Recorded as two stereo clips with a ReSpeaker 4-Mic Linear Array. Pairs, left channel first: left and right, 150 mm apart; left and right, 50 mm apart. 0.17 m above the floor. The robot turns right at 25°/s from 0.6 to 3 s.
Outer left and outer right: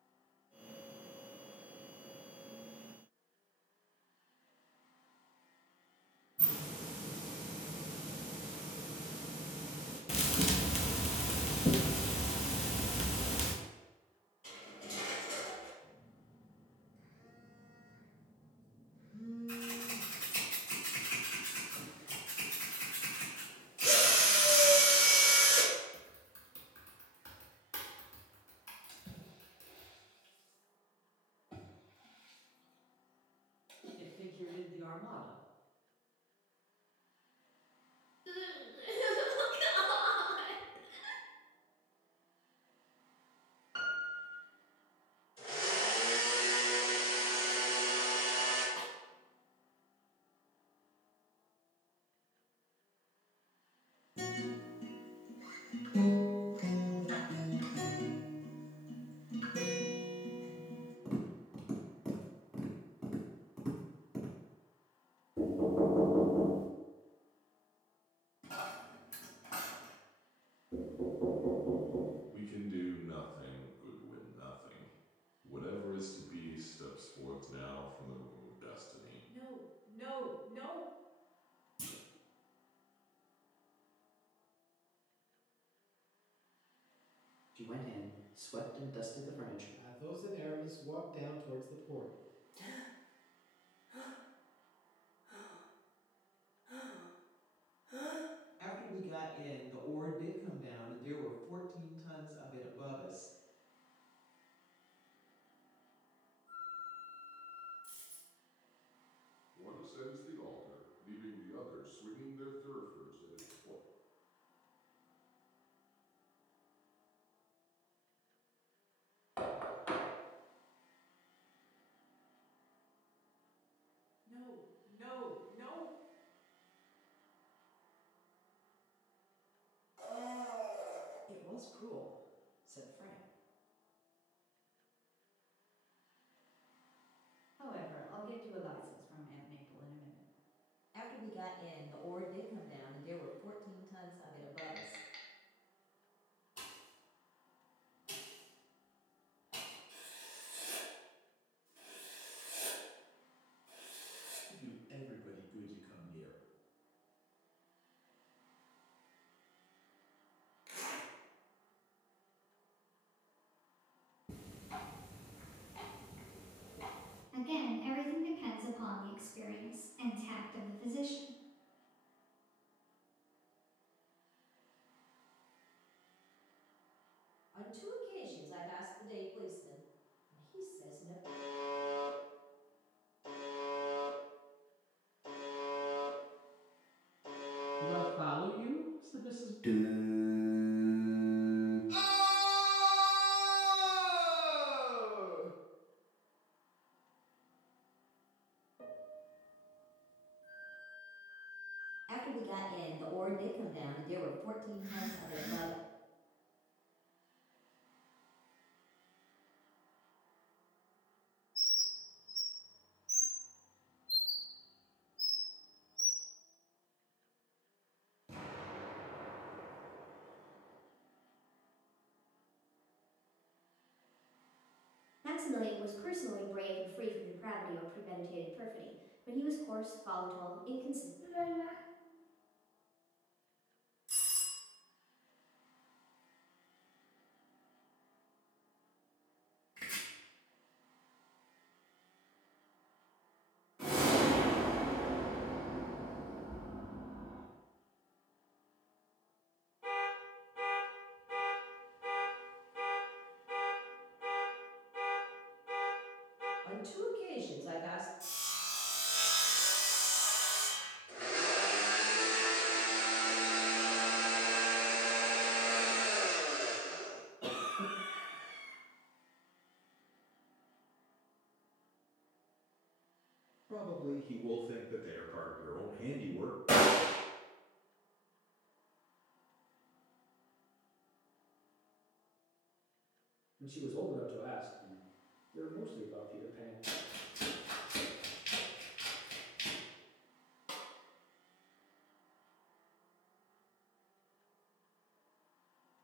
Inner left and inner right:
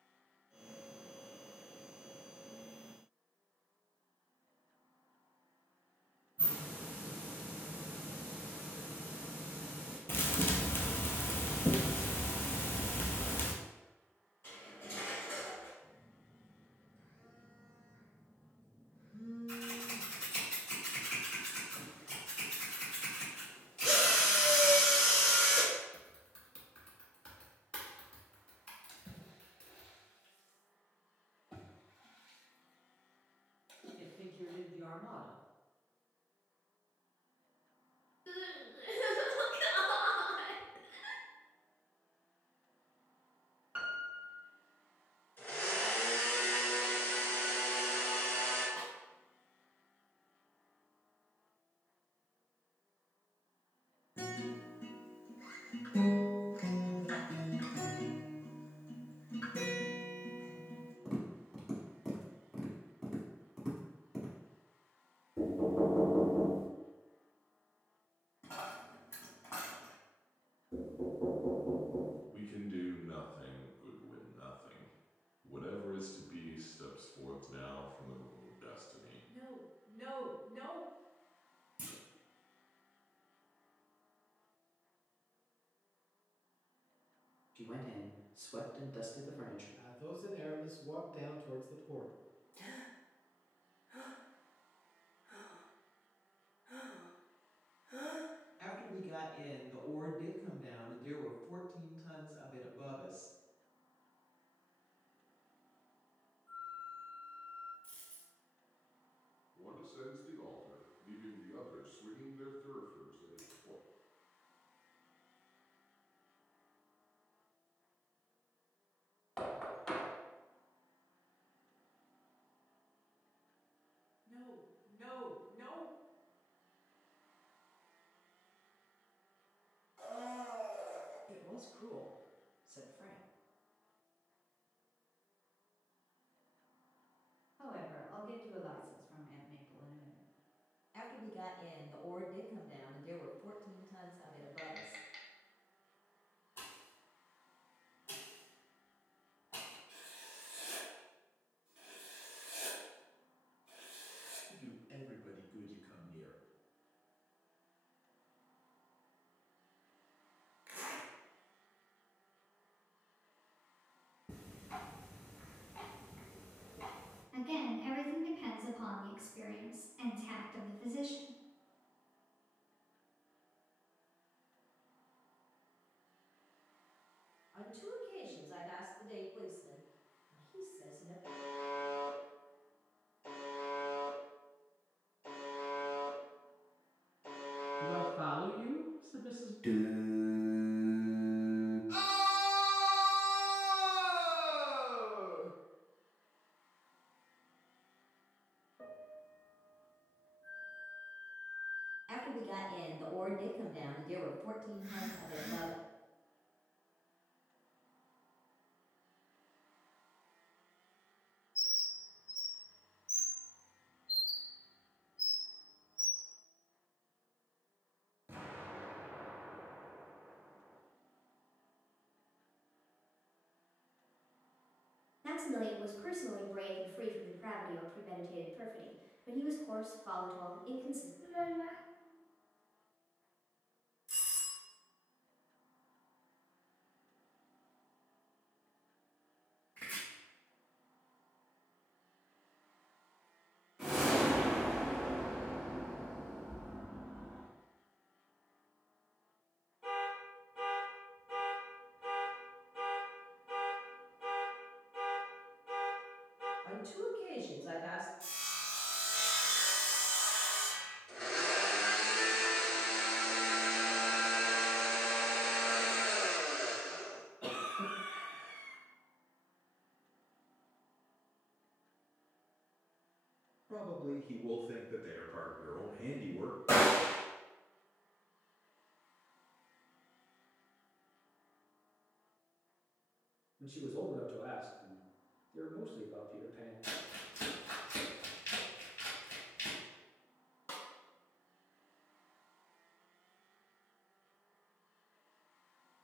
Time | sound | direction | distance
6.4 | a hiss | 25° right (ahead or behind) | 1.5 m
10.1 | a thud | 50° left (ahead or behind) | 0.6 m
14.4 | cutlery clinking | 55° left (ahead or behind) | 1.3 m
15.8 | a phone buzzing | 40° left (ahead or behind) | 1.7 m
19.5 | scissors | 15° left (ahead or behind) | 2.0 m
23.8 | a drill | 5° right (ahead or behind) | 1.9 m
25.9 | typing on a keyboard | 20° left (ahead or behind) | 1.0 m
28.9 | a splash | 5° left (ahead or behind) | 1.5 m
34.0 | a man speaking | 5° right (ahead or behind) | 1.4 m
38.3 | crying | 50° left (ahead or behind) | 0.8 m
43.8 | a piano | 30° right (ahead or behind) | 0.7 m
45.4 | a blender | 40° left (ahead or behind) | 1.7 m
48.8 | a snare drum | 20° left (ahead or behind) | 1.4 m
54.2 | a guitar | 50° left (ahead or behind) | 0.7 m
61.0 | tapping | centre (ahead or behind) | 1.0 m
65.4 | knocking | 5° left (ahead or behind) | 1.0 m
68.4 | a dropped coin | 55° left (ahead or behind) | 1.8 m
70.7 | knocking | 5° right (ahead or behind) | 1.1 m
72.3 | a man speaking | 35° left (ahead or behind) | 1.5 m
79.3 | a woman speaking | 5° left (ahead or behind) | 2.0 m
81.8 | a clunk | 25° right (ahead or behind) | 1.1 m
87.5 | a man speaking | 30° left (ahead or behind) | 1.7 m
89.8 | a man speaking | 40° left (ahead or behind) | 1.5 m
92.5 | a gasp | 30° left (ahead or behind) | 1.3 m
98.6 | a woman speaking | 15° left (ahead or behind) | 1.9 m
106.5 | a flute | 45° left (ahead or behind) | 1.2 m
107.8 | a dropped coin | 35° left (ahead or behind) | 0.9 m
109.5 | a man speaking | 25° left (ahead or behind) | 1.3 m
113.4 | a finger snap | 5° right (ahead or behind) | 1.2 m
119.4 | knocking | 10° left (ahead or behind) | 0.7 m
124.3 | a woman speaking | 20° left (ahead or behind) | 1.4 m
130.0 | a blender | 20° left (ahead or behind) | 1.4 m
131.3 | a woman speaking | 20° right (ahead or behind) | 1.2 m
137.6 | a woman speaking | 15° left (ahead or behind) | 1.7 m
140.9 | a woman speaking | 30° left (ahead or behind) | 1.1 m
144.6 | tapping | 5° right (ahead or behind) | 0.7 m
146.6 | a pop | 55° left (ahead or behind) | 1.2 m
149.9 | writing | 15° right (ahead or behind) | 1.8 m
154.5 | a man speaking | 40° left (ahead or behind) | 1.5 m
160.7 | a zipper | 40° right (ahead or behind) | 0.7 m
164.3 | ticking | 40° left (ahead or behind) | 0.9 m
167.3 | a woman speaking | 10° right (ahead or behind) | 1.8 m
177.5 | a woman speaking | 30° left (ahead or behind) | 1.8 m
181.2 | a buzzer | 35° left (ahead or behind) | 0.9 m
187.8 | a woman speaking | 30° right (ahead or behind) | 1.4 m
189.6 | singing | 15° left (ahead or behind) | 0.8 m
191.9 | a scream | 50° left (ahead or behind) | 2.0 m
198.8 | a piano | 50° left (ahead or behind) | 0.6 m
200.4 | a flute | 65° left (ahead or behind) | 0.8 m
202.1 | a woman speaking | 20° right (ahead or behind) | 1.1 m
204.7 | a phone buzzing | 10° right (ahead or behind) | 0.6 m
211.6 | a bird | 20° right (ahead or behind) | 1.3 m
218.3 | an explosion | 50° right (ahead or behind) | 0.7 m
225.2 | a woman speaking | 5° right (ahead or behind) | 1.4 m
231.2 | a child speaking | 15° right (ahead or behind) | 0.9 m
234.1 | a doorbell | 5° right (ahead or behind) | 1.6 m
239.8 | chopping | 30° left (ahead or behind) | 1.2 m
243.8 | a whoosh | centre (ahead or behind) | 1.9 m
249.8 | an alarm | 5° right (ahead or behind) | 1.2 m
256.6 | a woman speaking | 35° left (ahead or behind) | 1.9 m
258.2 | sawing | 20° left (ahead or behind) | 1.4 m
261.1 | a blender | 10° left (ahead or behind) | 0.9 m
267.4 | a cough | 20° left (ahead or behind) | 1.2 m
273.7 | a man speaking | 15° right (ahead or behind) | 1.3 m
276.7 | a gunshot | 65° left (ahead or behind) | 1.0 m
283.6 | a man speaking | centre (ahead or behind) | 1.9 m
286.8 | crumpling | 65° left (ahead or behind) | 1.4 m
290.7 | a snare drum | 60° left (ahead or behind) | 0.5 m